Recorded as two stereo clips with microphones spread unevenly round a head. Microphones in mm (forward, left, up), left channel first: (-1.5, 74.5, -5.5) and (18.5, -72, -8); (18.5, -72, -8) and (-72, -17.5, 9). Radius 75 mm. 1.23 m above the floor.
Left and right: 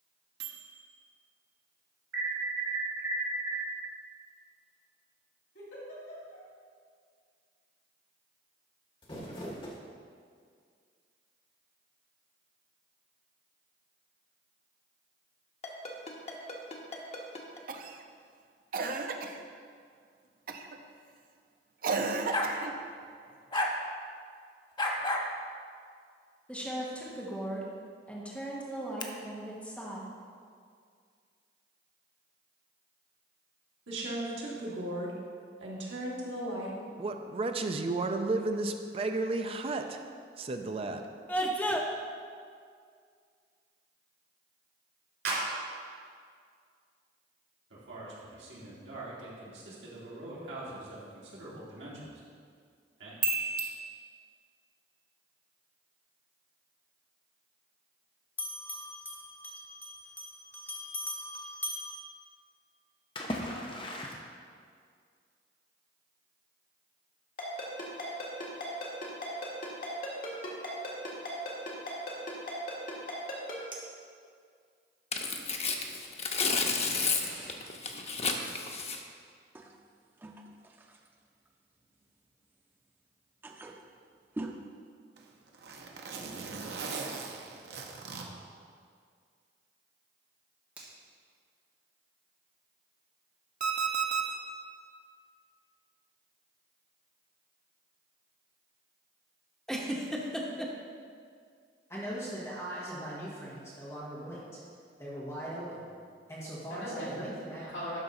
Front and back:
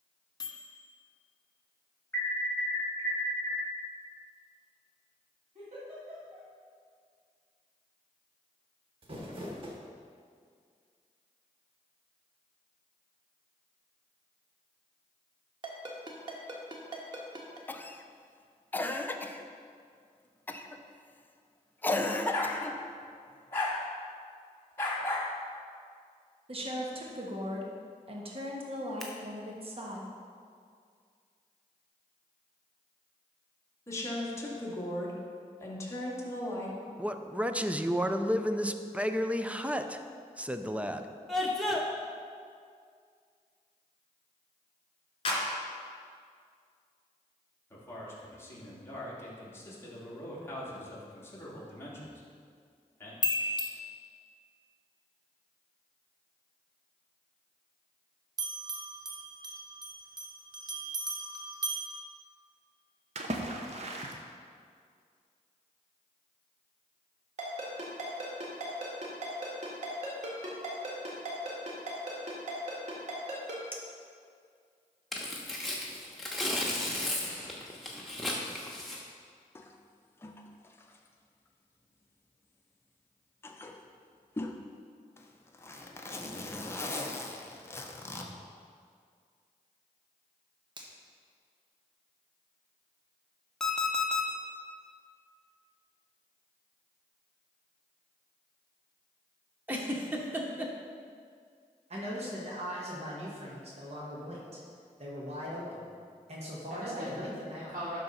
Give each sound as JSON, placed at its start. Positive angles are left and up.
{"t": 0.4, "sound": "a microwave", "azimuth_deg": -85, "distance_m": 0.9}
{"t": 2.1, "sound": "an alarm", "azimuth_deg": -100, "distance_m": 2.0}
{"t": 5.5, "sound": "a giggle", "azimuth_deg": 95, "distance_m": 2.5}
{"t": 9.0, "sound": "crumpling", "azimuth_deg": 150, "distance_m": 1.3}
{"t": 15.6, "sound": "a ringtone", "azimuth_deg": 130, "distance_m": 1.0}
{"t": 17.7, "sound": "a cough", "azimuth_deg": -95, "distance_m": 0.8}
{"t": 22.3, "sound": "a dog barking", "azimuth_deg": 50, "distance_m": 1.0}
{"t": 26.5, "sound": "a woman speaking", "azimuth_deg": 180, "distance_m": 1.4}
{"t": 29.0, "sound": "scissors", "azimuth_deg": 45, "distance_m": 0.7}
{"t": 33.9, "sound": "a woman speaking", "azimuth_deg": -95, "distance_m": 2.0}
{"t": 37.0, "sound": "a man speaking", "azimuth_deg": -130, "distance_m": 0.5}
{"t": 41.3, "sound": "a scream", "azimuth_deg": 35, "distance_m": 0.6}
{"t": 45.2, "sound": "a clap", "azimuth_deg": -65, "distance_m": 2.5}
{"t": 47.7, "sound": "a man speaking", "azimuth_deg": -95, "distance_m": 3.0}
{"t": 53.2, "sound": "a chime", "azimuth_deg": -65, "distance_m": 1.0}
{"t": 58.4, "sound": "a bell", "azimuth_deg": 170, "distance_m": 1.0}
{"t": 63.1, "sound": "a splash", "azimuth_deg": 150, "distance_m": 0.8}
{"t": 67.4, "sound": "a ringtone", "azimuth_deg": 130, "distance_m": 1.8}
{"t": 73.7, "sound": "a clink", "azimuth_deg": -145, "distance_m": 1.3}
{"t": 75.1, "sound": "tearing paper", "azimuth_deg": 65, "distance_m": 0.7}
{"t": 79.5, "sound": "a toilet flushing", "azimuth_deg": -20, "distance_m": 0.5}
{"t": 85.2, "sound": "a zipper", "azimuth_deg": -90, "distance_m": 0.9}
{"t": 90.8, "sound": "a finger snap", "azimuth_deg": -165, "distance_m": 1.3}
{"t": 93.6, "sound": "an alarm clock", "azimuth_deg": -120, "distance_m": 1.3}
{"t": 99.7, "sound": "a giggle", "azimuth_deg": 180, "distance_m": 0.9}
{"t": 101.9, "sound": "a man speaking", "azimuth_deg": 170, "distance_m": 1.8}
{"t": 106.7, "sound": "a woman speaking", "azimuth_deg": 115, "distance_m": 3.0}